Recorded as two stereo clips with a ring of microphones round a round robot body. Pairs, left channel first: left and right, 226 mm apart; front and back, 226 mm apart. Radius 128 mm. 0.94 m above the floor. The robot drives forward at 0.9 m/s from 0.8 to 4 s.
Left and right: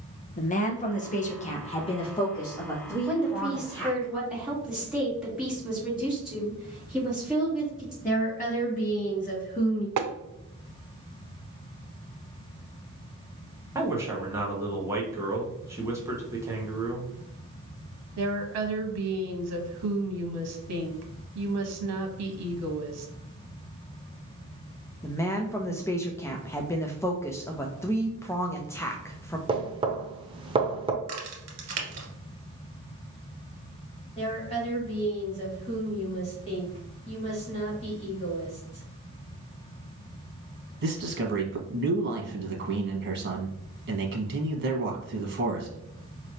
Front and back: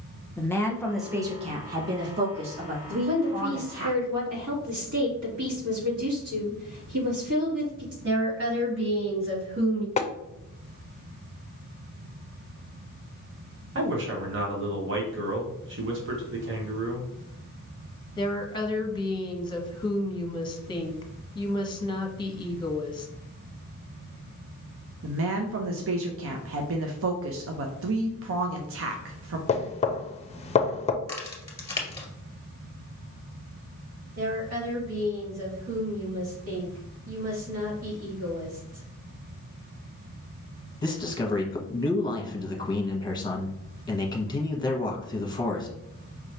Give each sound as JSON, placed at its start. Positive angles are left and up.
{"t": 0.4, "sound": "a woman speaking", "azimuth_deg": 70, "distance_m": 0.9}
{"t": 3.1, "sound": "a woman speaking", "azimuth_deg": -175, "distance_m": 2.0}
{"t": 8.0, "sound": "a woman speaking", "azimuth_deg": 145, "distance_m": 2.0}
{"t": 10.0, "sound": "tapping", "azimuth_deg": -60, "distance_m": 0.5}
{"t": 13.8, "sound": "a man speaking", "azimuth_deg": -165, "distance_m": 1.2}
{"t": 18.2, "sound": "a woman speaking", "azimuth_deg": -70, "distance_m": 1.1}
{"t": 25.0, "sound": "a woman speaking", "azimuth_deg": 170, "distance_m": 0.6}
{"t": 29.5, "sound": "knocking", "azimuth_deg": -40, "distance_m": 0.6}
{"t": 31.0, "sound": "a crack", "azimuth_deg": -75, "distance_m": 1.7}
{"t": 34.1, "sound": "a woman speaking", "azimuth_deg": 155, "distance_m": 2.5}
{"t": 40.8, "sound": "a man speaking", "azimuth_deg": -70, "distance_m": 1.2}